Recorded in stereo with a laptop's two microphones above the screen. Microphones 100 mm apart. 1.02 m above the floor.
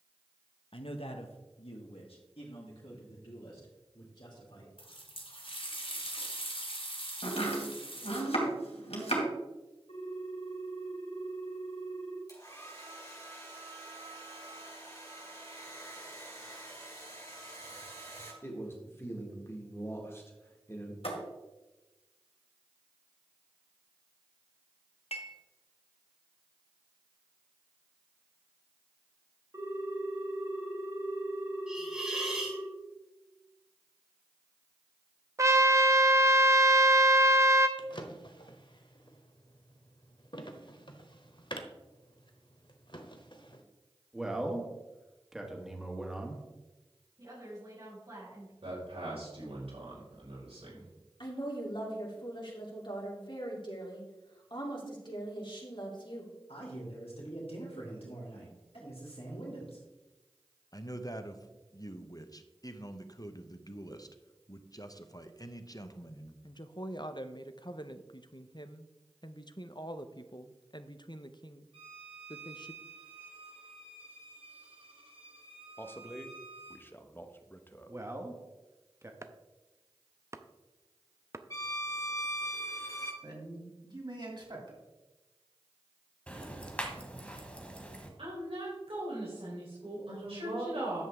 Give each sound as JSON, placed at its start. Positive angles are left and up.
{"t": 0.7, "sound": "a man speaking", "side_deg": 60, "distance_m": 0.8}
{"t": 4.8, "sound": "a running tap", "side_deg": 60, "distance_m": 1.4}
{"t": 7.2, "sound": "chopping", "side_deg": 80, "distance_m": 2.5}
{"t": 9.9, "sound": "a ringtone", "side_deg": 75, "distance_m": 2.5}
{"t": 12.3, "sound": "a hair dryer", "side_deg": 35, "distance_m": 5.0}
{"t": 18.4, "sound": "a man speaking", "side_deg": 25, "distance_m": 1.6}
{"t": 21.0, "sound": "a thud", "side_deg": 70, "distance_m": 1.7}
{"t": 25.1, "sound": "dishes clattering", "side_deg": 85, "distance_m": 1.2}
{"t": 29.5, "sound": "a ringtone", "side_deg": -30, "distance_m": 1.2}
{"t": 31.7, "sound": "a hiss", "side_deg": -10, "distance_m": 4.5}
{"t": 35.4, "sound": "a trumpet", "side_deg": -30, "distance_m": 0.8}
{"t": 37.8, "sound": "a drawer", "side_deg": 50, "distance_m": 1.0}
{"t": 44.1, "sound": "a man speaking", "side_deg": -5, "distance_m": 1.2}
{"t": 47.2, "sound": "a woman speaking", "side_deg": -40, "distance_m": 5.5}
{"t": 48.6, "sound": "a man speaking", "side_deg": -80, "distance_m": 4.5}
{"t": 51.2, "sound": "a woman speaking", "side_deg": 50, "distance_m": 3.0}
{"t": 56.5, "sound": "a man speaking", "side_deg": 75, "distance_m": 3.0}
{"t": 60.7, "sound": "a man speaking", "side_deg": 40, "distance_m": 0.6}
{"t": 66.4, "sound": "a woman speaking", "side_deg": 50, "distance_m": 0.7}
{"t": 71.7, "sound": "a violin", "side_deg": -60, "distance_m": 1.8}
{"t": 75.8, "sound": "a man speaking", "side_deg": 20, "distance_m": 1.1}
{"t": 77.9, "sound": "a man speaking", "side_deg": -30, "distance_m": 1.5}
{"t": 79.2, "sound": "chopping", "side_deg": -30, "distance_m": 0.6}
{"t": 81.5, "sound": "a violin", "side_deg": 30, "distance_m": 2.5}
{"t": 83.2, "sound": "a man speaking", "side_deg": -50, "distance_m": 2.5}
{"t": 86.3, "sound": "ticking", "side_deg": 10, "distance_m": 1.2}
{"t": 88.2, "sound": "a woman speaking", "side_deg": -70, "distance_m": 3.5}
{"t": 90.0, "sound": "a woman speaking", "side_deg": -75, "distance_m": 4.0}